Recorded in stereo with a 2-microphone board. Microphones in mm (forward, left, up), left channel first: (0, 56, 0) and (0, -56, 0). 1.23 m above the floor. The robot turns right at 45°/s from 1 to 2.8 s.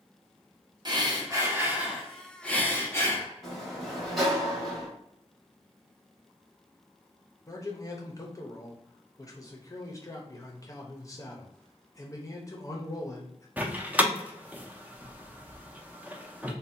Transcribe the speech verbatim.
Sergeant Anthem took the roll, which was securely strapped behind Calhoun's saddle, and began to unroll it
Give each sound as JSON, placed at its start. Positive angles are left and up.
{"t": 0.8, "sound": "breathing", "azimuth_deg": -50, "distance_m": 0.9}
{"t": 3.4, "sound": "a sliding door", "side_deg": 0, "distance_m": 1.1}
{"t": 7.5, "sound": "a man speaking", "side_deg": 30, "distance_m": 0.7}
{"t": 13.6, "sound": "a door slam", "side_deg": -15, "distance_m": 0.6}